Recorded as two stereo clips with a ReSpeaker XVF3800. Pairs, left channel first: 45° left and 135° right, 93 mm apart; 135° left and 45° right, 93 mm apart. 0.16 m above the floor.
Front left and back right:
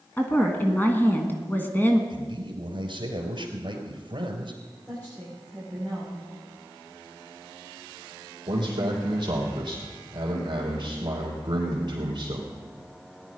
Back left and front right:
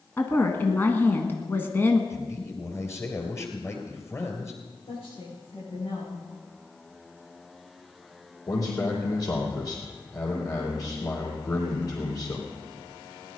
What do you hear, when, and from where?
0.2 s a woman speaking: 90° left, 1.5 m
2.1 s a man speaking: 165° right, 3 m
4.8 s a woman speaking: 120° left, 7.5 m
8.5 s a man speaking: 175° right, 3.5 m